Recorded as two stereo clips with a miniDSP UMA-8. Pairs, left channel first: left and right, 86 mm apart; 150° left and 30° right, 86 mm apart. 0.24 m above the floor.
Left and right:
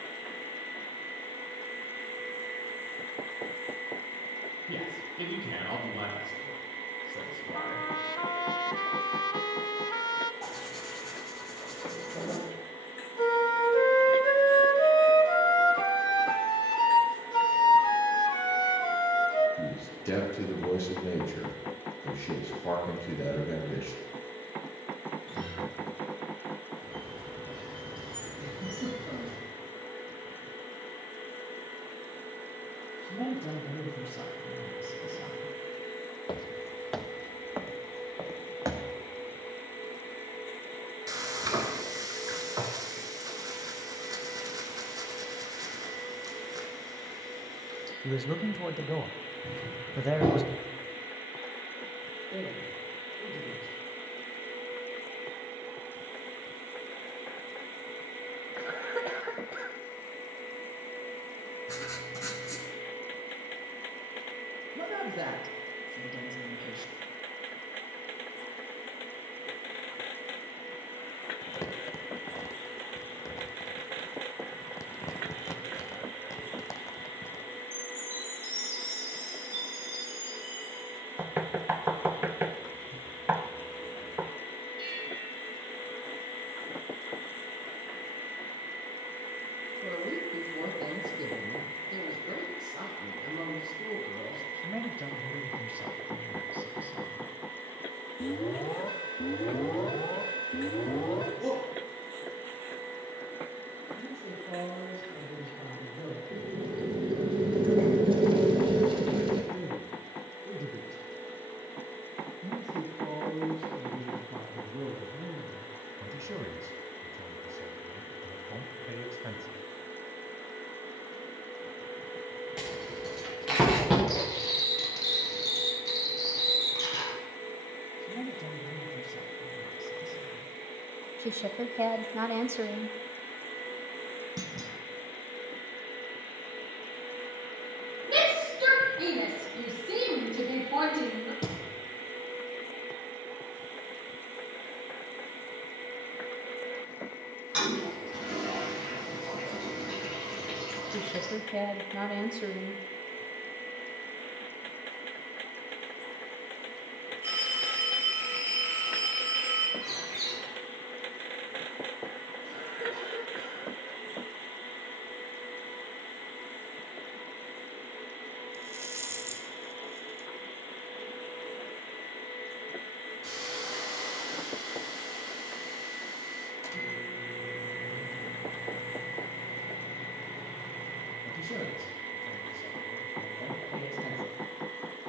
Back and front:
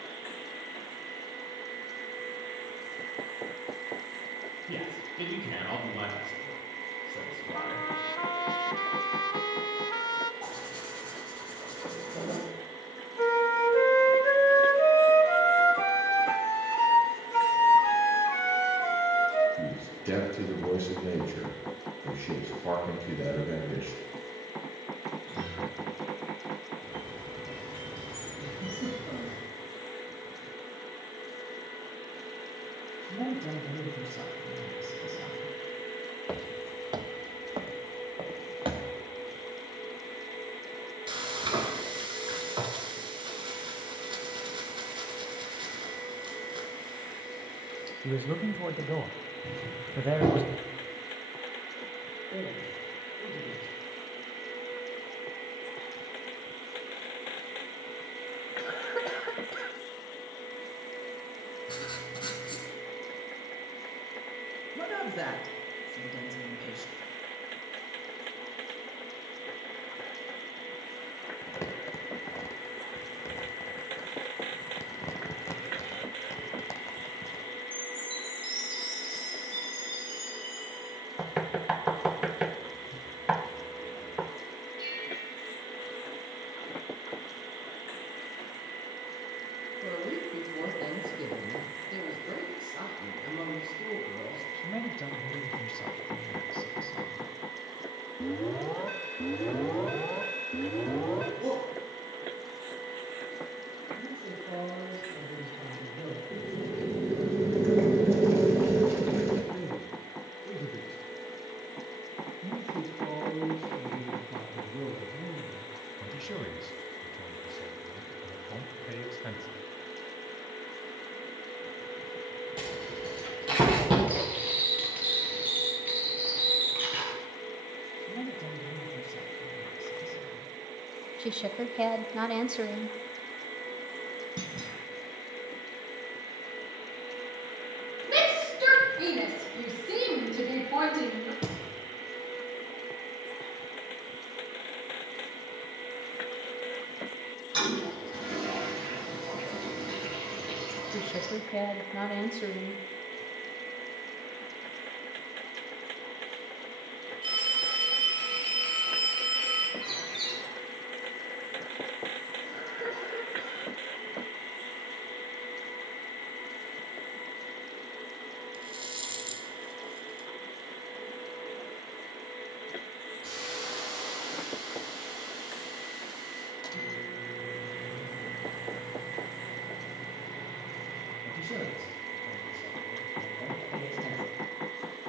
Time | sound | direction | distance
4.7 | a man speaking | 60° right | 5 m
7.5 | a trumpet | 120° left | 0.8 m
10.4 | tearing paper | straight ahead | 8 m
13.2 | a flute | 95° left | 2 m
19.6 | a man speaking | 30° left | 4.5 m
25.3 | a guitar | 65° right | 7.5 m
26.8 | a squeak | 80° right | 6 m
28.4 | a giggle | 30° right | 5.5 m
33.0 | a man speaking | 25° left | 5.5 m
36.3 | footsteps | 70° left | 0.6 m
41.1 | frying | 45° right | 1.7 m
48.0 | a man speaking | 10° right | 1.1 m
49.4 | a doorbell | 25° right | 9 m
52.3 | a man speaking | 10° left | 7.5 m
58.6 | a cough | 135° right | 1.2 m
61.7 | writing | 145° left | 2.5 m
64.8 | a woman speaking | 115° right | 2.5 m
71.4 | crumpling | 120° left | 1.2 m
77.7 | a chime | 30° right | 7.5 m
81.2 | knocking | 100° right | 1.1 m
84.8 | a bell | 70° right | 5 m
89.8 | a woman speaking | 55° right | 4 m
94.5 | a man speaking | 145° right | 1.6 m
98.2 | an alarm | 75° left | 1.8 m
101.4 | a shout | straight ahead | 5.5 m
104.0 | a man speaking | 35° right | 6.5 m
106.3 | boiling | 95° right | 3 m
109.5 | a man speaking | 125° right | 2 m
112.4 | a man speaking | 65° right | 1.7 m
116.0 | a man speaking | 120° right | 1.8 m
122.6 | a rattle | 10° right | 8.5 m
124.1 | cutlery clinking | 40° left | 3.5 m
128.0 | a man speaking | 110° left | 1.8 m
131.2 | a woman speaking | 95° right | 1.0 m
134.4 | a clunk | 50° right | 1.3 m
138.1 | a shout | 65° right | 5.5 m
141.4 | a thud | 50° left | 3 m
147.5 | a toilet flushing | 15° right | 8.5 m
150.9 | a woman speaking | 155° right | 1.3 m
157.2 | a phone ringing | 30° right | 2.5 m
159.8 | a bird | 40° right | 4.5 m
162.4 | a cough | 80° right | 7 m
168.5 | a rattle | 30° right | 0.6 m
173.2 | a hiss | 40° right | 6 m
176.6 | a microwave | 140° left | 1.6 m
181.2 | a man speaking | 35° left | 6 m